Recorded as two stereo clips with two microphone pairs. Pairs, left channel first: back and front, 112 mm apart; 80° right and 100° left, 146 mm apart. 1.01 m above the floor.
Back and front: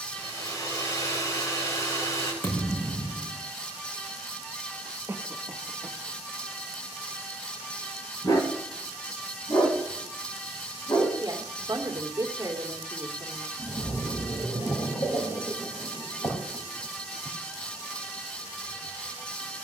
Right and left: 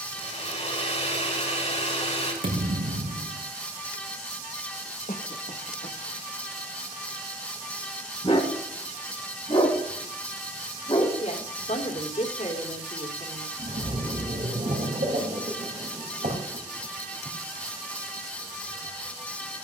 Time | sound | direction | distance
0.1 | a hair dryer | 125° right | 5.5 m
2.4 | a thud | 110° left | 4.5 m
5.1 | a cough | 70° right | 1.5 m
8.2 | a dog barking | 130° right | 3 m
11.2 | a woman speaking | 60° right | 3 m
13.6 | a splash | 120° left | 3.5 m